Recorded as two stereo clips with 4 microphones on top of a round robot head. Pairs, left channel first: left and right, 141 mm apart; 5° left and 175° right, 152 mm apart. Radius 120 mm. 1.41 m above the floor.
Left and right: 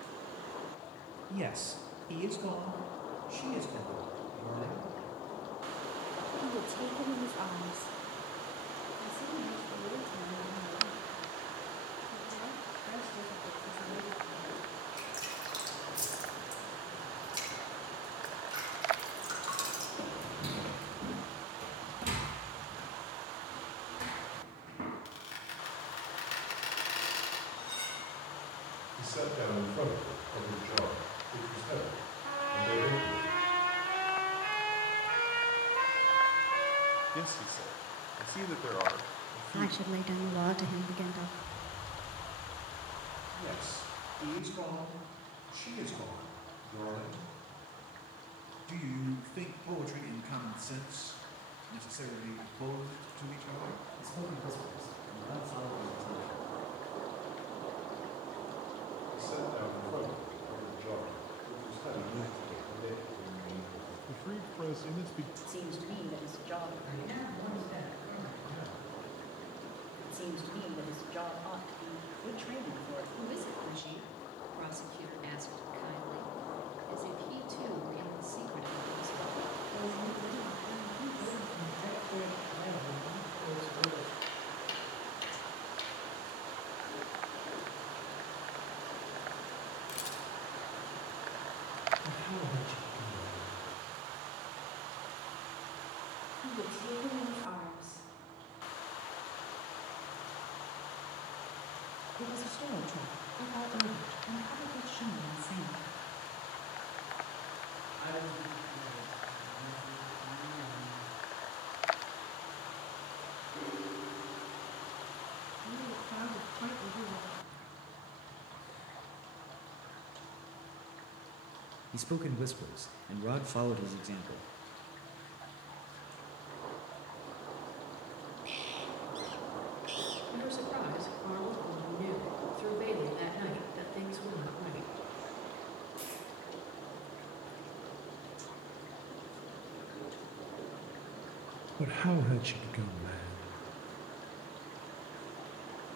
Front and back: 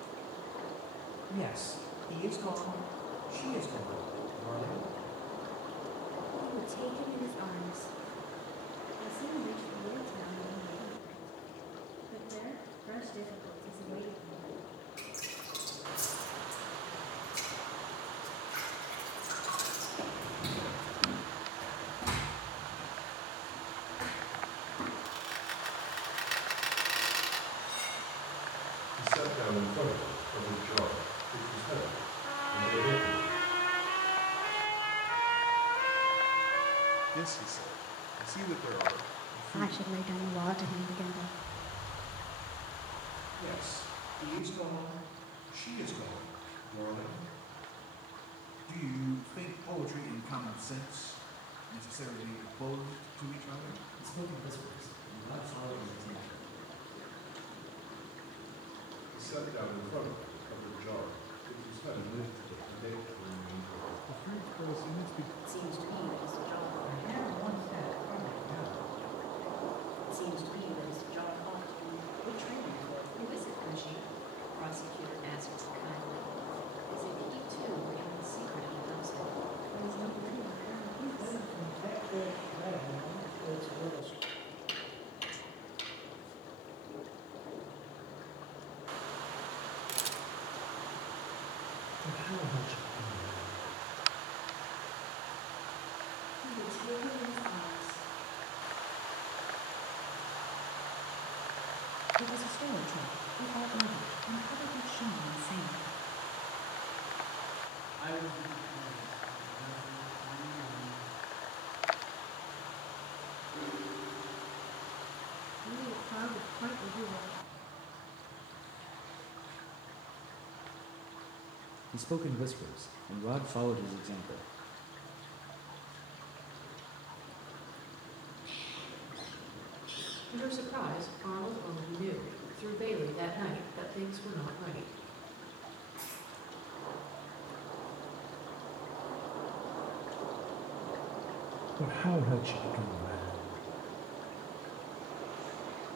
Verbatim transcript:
Yes, he is gone. She is gone. Right? He will take him in his arms. I suddenly reached the weird time in my life. But death, first difficult, is a little thing. He sat down in front of her, overjoyed. It was her, and they looked at her. Yes, he said. I see that there are a few. I should lay down the law to him again, though. Yes, he is gone. She is gone. Right? Do you think poetry and common sense necessarily opposed to each other? Spoken whispers, and that's all his attention. He sat down in front of her, overjoyed. It was her, and they looked at her. The free press in its be- It seems to me that his job. Yeah, one's dead. Yeah. It seems to me that his job ought to be good training for it. Who is it, Lucia? The prosecutor asks kindly, as if he too were in the secret of the hospital. There was no little apparent peace. Infected Ivan is British. And how much? He will take him in his arms. It was a storage truck, without luggage, and covered with sheen and sand. I will be prepared. Only a crowd of quite overwhelmed. He spoke in whispers, and Rod followed his example. To her surprise, Arnold Woman knew, through Bailey that night, that things were not right. But how had she become mad?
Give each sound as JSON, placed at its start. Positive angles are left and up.
{"t": 1.3, "sound": "a man speaking", "azimuth_deg": -60, "distance_m": 1.1}
{"t": 6.4, "sound": "a woman speaking", "azimuth_deg": -35, "distance_m": 1.1}
{"t": 9.0, "sound": "a woman speaking", "azimuth_deg": -60, "distance_m": 2.5}
{"t": 15.0, "sound": "dripping", "azimuth_deg": -30, "distance_m": 2.5}
{"t": 20.0, "sound": "footsteps", "azimuth_deg": -100, "distance_m": 1.4}
{"t": 25.1, "sound": "a squeak", "azimuth_deg": 90, "distance_m": 1.1}
{"t": 27.5, "sound": "cutlery clinking", "azimuth_deg": 25, "distance_m": 4.0}
{"t": 29.0, "sound": "a man speaking", "azimuth_deg": -75, "distance_m": 5.5}
{"t": 32.2, "sound": "a trumpet", "azimuth_deg": -75, "distance_m": 4.0}
{"t": 37.1, "sound": "a man speaking", "azimuth_deg": 10, "distance_m": 1.3}
{"t": 39.5, "sound": "a woman speaking", "azimuth_deg": -85, "distance_m": 0.7}
{"t": 41.4, "sound": "an explosion", "azimuth_deg": -5, "distance_m": 6.5}
{"t": 43.3, "sound": "a man speaking", "azimuth_deg": -30, "distance_m": 4.0}
{"t": 48.7, "sound": "a man speaking", "azimuth_deg": -75, "distance_m": 2.0}
{"t": 54.0, "sound": "a man speaking", "azimuth_deg": -20, "distance_m": 7.5}
{"t": 59.1, "sound": "a man speaking", "azimuth_deg": -40, "distance_m": 3.0}
{"t": 61.9, "sound": "a man speaking", "azimuth_deg": -35, "distance_m": 1.8}
{"t": 64.1, "sound": "a man speaking", "azimuth_deg": 5, "distance_m": 0.6}
{"t": 65.4, "sound": "a woman speaking", "azimuth_deg": -5, "distance_m": 2.5}
{"t": 66.8, "sound": "a man speaking", "azimuth_deg": -85, "distance_m": 7.5}
{"t": 70.0, "sound": "a woman speaking", "azimuth_deg": -10, "distance_m": 2.5}
{"t": 73.2, "sound": "a woman speaking", "azimuth_deg": -95, "distance_m": 1.8}
{"t": 79.7, "sound": "a woman speaking", "azimuth_deg": -65, "distance_m": 3.0}
{"t": 81.2, "sound": "a man speaking", "azimuth_deg": -100, "distance_m": 5.0}
{"t": 84.2, "sound": "footsteps", "azimuth_deg": 45, "distance_m": 1.7}
{"t": 89.9, "sound": "a camera shutter", "azimuth_deg": 135, "distance_m": 0.8}
{"t": 92.0, "sound": "a man speaking", "azimuth_deg": -105, "distance_m": 1.9}
{"t": 96.4, "sound": "a woman speaking", "azimuth_deg": -10, "distance_m": 3.5}
{"t": 102.2, "sound": "a woman speaking", "azimuth_deg": 45, "distance_m": 1.9}
{"t": 108.0, "sound": "a woman speaking", "azimuth_deg": -95, "distance_m": 4.0}
{"t": 113.5, "sound": "a piano", "azimuth_deg": -10, "distance_m": 5.5}
{"t": 115.6, "sound": "a woman speaking", "azimuth_deg": -125, "distance_m": 1.8}
{"t": 121.9, "sound": "a man speaking", "azimuth_deg": -110, "distance_m": 0.6}
{"t": 128.4, "sound": "a bird", "azimuth_deg": -60, "distance_m": 1.0}
{"t": 130.3, "sound": "a woman speaking", "azimuth_deg": -100, "distance_m": 2.0}
{"t": 136.0, "sound": "a dropped coin", "azimuth_deg": -45, "distance_m": 2.5}
{"t": 141.8, "sound": "a man speaking", "azimuth_deg": -100, "distance_m": 0.6}